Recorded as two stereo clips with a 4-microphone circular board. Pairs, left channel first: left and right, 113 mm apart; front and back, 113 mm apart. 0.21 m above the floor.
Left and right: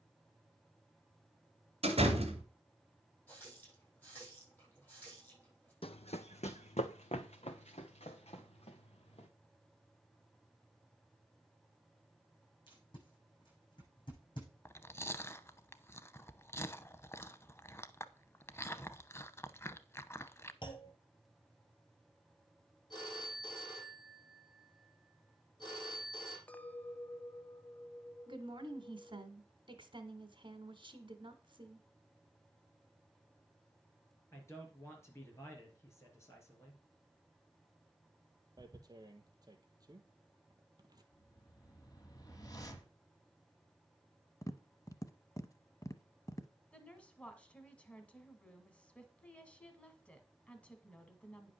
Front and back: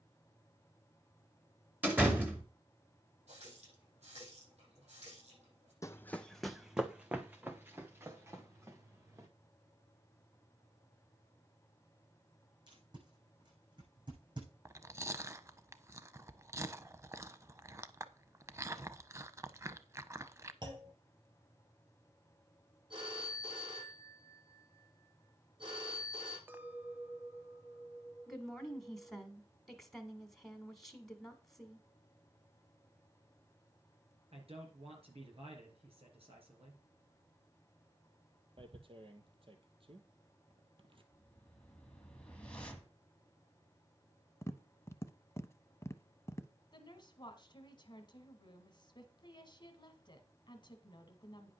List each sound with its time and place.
1.8 s a door slam: 105° right, 2 m
3.3 s a running tap: 165° left, 6 m
5.8 s running footsteps: 60° left, 0.6 m; by 9.3 s 115° left, 2.5 m
12.7 s tape being pulled: 135° left, 7.5 m
14.7 s chewing: 140° left, 0.5 m
20.6 s a clunk: 135° left, 2 m
22.9 s a phone ringing: 135° left, 4.5 m
26.5 s a clink: 145° left, 0.7 m
28.3 s a woman speaking: 85° right, 1.4 m
34.3 s a man speaking: 155° left, 4.5 m
38.6 s tearing paper: 145° right, 1.2 m
41.1 s a whoosh: 75° left, 1.5 m
44.4 s tapping: 50° left, 0.6 m
46.7 s a woman speaking: 15° left, 1.5 m